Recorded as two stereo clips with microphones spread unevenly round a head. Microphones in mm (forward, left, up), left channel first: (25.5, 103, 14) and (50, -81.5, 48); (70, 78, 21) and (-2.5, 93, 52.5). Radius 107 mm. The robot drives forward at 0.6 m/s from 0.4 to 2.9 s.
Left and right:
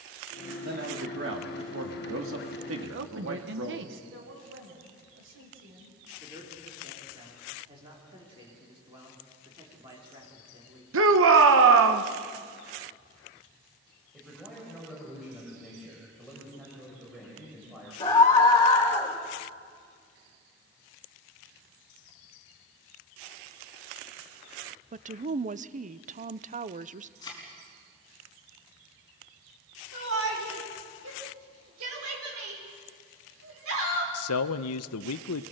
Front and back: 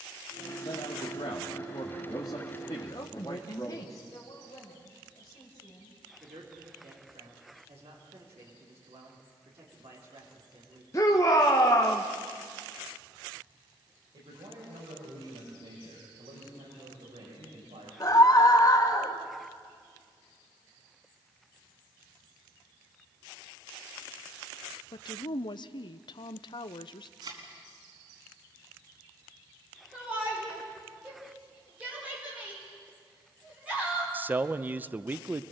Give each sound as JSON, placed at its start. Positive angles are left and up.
{"t": 0.6, "sound": "a man speaking", "azimuth_deg": -55, "distance_m": 3.0}
{"t": 2.8, "sound": "a woman speaking", "azimuth_deg": -55, "distance_m": 1.7}
{"t": 4.1, "sound": "a woman speaking", "azimuth_deg": -75, "distance_m": 6.0}
{"t": 6.2, "sound": "a man speaking", "azimuth_deg": -150, "distance_m": 4.0}
{"t": 10.9, "sound": "a shout", "azimuth_deg": -75, "distance_m": 1.5}
{"t": 14.1, "sound": "a man speaking", "azimuth_deg": -170, "distance_m": 6.0}
{"t": 18.0, "sound": "a scream", "azimuth_deg": 35, "distance_m": 3.0}
{"t": 24.9, "sound": "a woman speaking", "azimuth_deg": -30, "distance_m": 0.7}
{"t": 27.2, "sound": "a thud", "azimuth_deg": 175, "distance_m": 4.5}
{"t": 29.9, "sound": "a shout", "azimuth_deg": -110, "distance_m": 6.0}
{"t": 34.1, "sound": "a man speaking", "azimuth_deg": 115, "distance_m": 0.8}